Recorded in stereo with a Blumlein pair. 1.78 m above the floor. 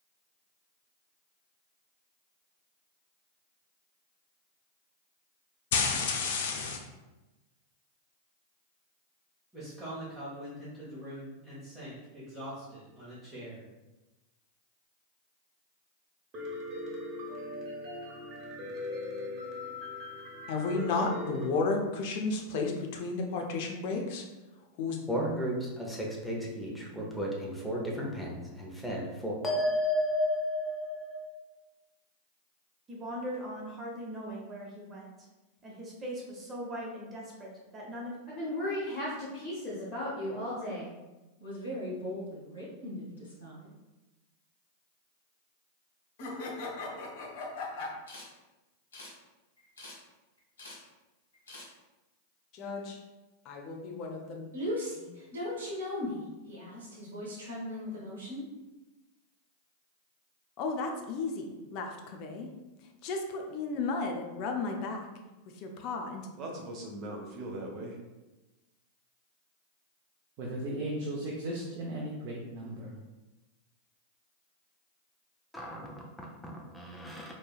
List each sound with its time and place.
5.7 s frying: 55° left, 0.5 m
9.5 s a man speaking: straight ahead, 1.2 m
16.3 s a piano: 30° right, 1.0 m
20.5 s a woman speaking: 50° left, 0.7 m
25.1 s a man speaking: straight ahead, 0.9 m
29.4 s a bell: 10° left, 0.8 m
32.9 s a woman speaking: 20° right, 1.2 m
38.3 s a woman speaking: 35° left, 1.1 m
41.4 s a woman speaking: 70° left, 1.9 m
46.2 s laughter: 50° left, 1.1 m
48.1 s a camera shutter: 65° left, 1.6 m
52.5 s a woman speaking: 35° left, 0.9 m
54.5 s a woman speaking: 65° right, 1.0 m
60.6 s a woman speaking: 40° left, 0.5 m
66.4 s a man speaking: 35° right, 0.9 m
70.4 s a man speaking: 40° right, 0.6 m
75.5 s a cupboard door: 5° left, 0.6 m